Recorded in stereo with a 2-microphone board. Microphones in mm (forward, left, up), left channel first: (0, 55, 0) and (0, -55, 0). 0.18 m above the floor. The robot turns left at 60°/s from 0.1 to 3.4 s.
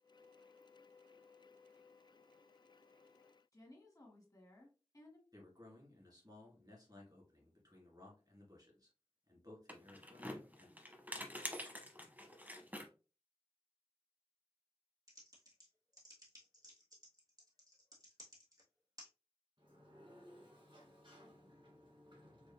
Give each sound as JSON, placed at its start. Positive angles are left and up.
{"t": 3.5, "sound": "a woman speaking", "side_deg": 30, "distance_m": 1.3}
{"t": 5.3, "sound": "a man speaking", "side_deg": -35, "distance_m": 1.9}
{"t": 9.7, "sound": "keys jangling", "side_deg": -15, "distance_m": 0.7}
{"t": 15.1, "sound": "typing on a keyboard", "side_deg": -35, "distance_m": 1.4}
{"t": 19.6, "sound": "a sliding door", "side_deg": -50, "distance_m": 1.4}